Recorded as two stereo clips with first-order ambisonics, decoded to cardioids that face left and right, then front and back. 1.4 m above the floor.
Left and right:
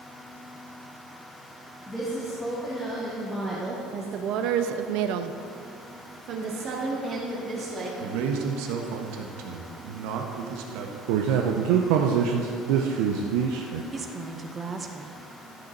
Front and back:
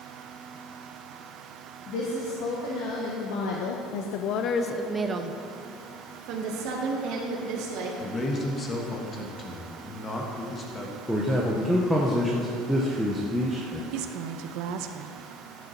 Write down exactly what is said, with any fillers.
This is spoken of in the Bible as the waters of Merom. From the southern end of this lake, he raised himself on tiptoe, not with his back. For example, the two propositions of this trees of each. He's going to Glasgow.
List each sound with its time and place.
1.9 s a woman speaking: 5° left, 2.5 m; by 7.9 s 150° right, 3 m
8.0 s a man speaking: 75° right, 1.4 m
11.1 s a man speaking: 90° right, 0.9 m
13.9 s a woman speaking: 160° right, 0.9 m